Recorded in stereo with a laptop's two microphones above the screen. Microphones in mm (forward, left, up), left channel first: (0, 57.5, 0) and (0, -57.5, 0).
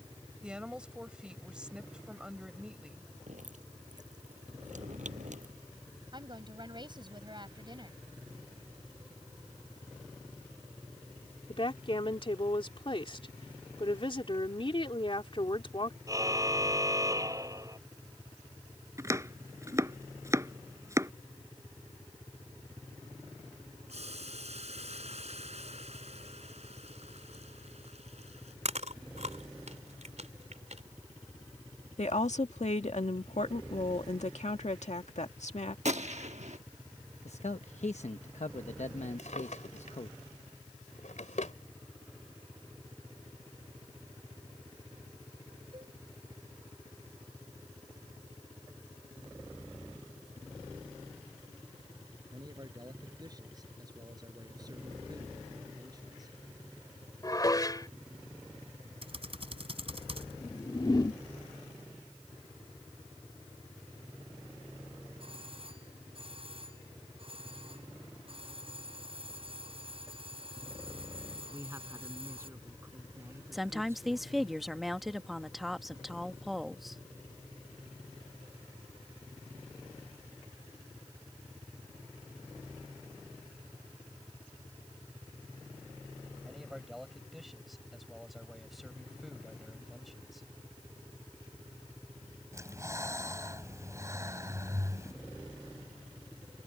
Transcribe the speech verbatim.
The animal's four feet were snipped from under it neatly. I'm going to run races with her after dinner. The backgammon table was placed, but a visitor immediately afterwards walked... They also played an important role in the counterattack that smacked. The scout hastened to cover the dead man's face with his coat. Many of our delicate dishes, as well as our way of serving food, are patients. Have had a miserable cold day. Sometimes these figures are mounted upon the tops of tall poles. Many of our delicate dishes, as well as our way of serving food, are their inventions.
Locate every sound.
0.4 s a woman speaking: 10° right (ahead or behind)
3.3 s dripping: 85° right
6.1 s a woman speaking: 40° right (ahead or behind)
11.5 s a woman speaking: 45° left (ahead or behind)
16.1 s a car horn: 25° right (ahead or behind)
19.0 s chopping: 25° right (ahead or behind)
23.9 s boiling: 60° right (ahead or behind)
28.6 s chewing: 70° right (ahead or behind)
32.0 s a woman speaking: 70° left (ahead or behind)
35.9 s a gunshot: 70° right (ahead or behind)
37.2 s a man speaking: 70° left (ahead or behind)
39.2 s a drawer: 85° left
45.7 s a cowbell: 45° right (ahead or behind)
52.3 s a man speaking: 35° right (ahead or behind)
57.2 s dishes clattering: 30° left (ahead or behind)
59.0 s typing on a keyboard: 55° right (ahead or behind)
60.4 s a whoosh: 35° left (ahead or behind)
65.2 s a doorbell: 50° right (ahead or behind)
71.5 s a man speaking: 20° right (ahead or behind)
73.5 s a woman speaking: centre (ahead or behind)
86.4 s a man speaking: centre (ahead or behind)
92.5 s breathing: 25° right (ahead or behind)